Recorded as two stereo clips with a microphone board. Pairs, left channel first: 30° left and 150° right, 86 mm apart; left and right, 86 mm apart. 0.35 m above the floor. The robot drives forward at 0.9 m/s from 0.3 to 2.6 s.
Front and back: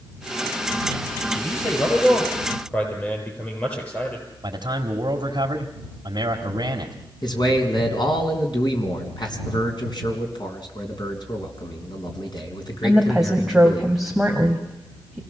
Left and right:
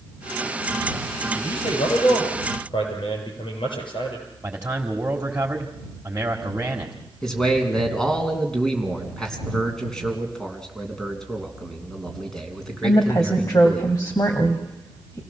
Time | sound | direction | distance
1.4 | a man speaking | 90° left | 7 m
4.4 | a man speaking | 155° right | 1.6 m
7.2 | a man speaking | 5° left | 3 m
12.8 | a woman speaking | 125° left | 1.6 m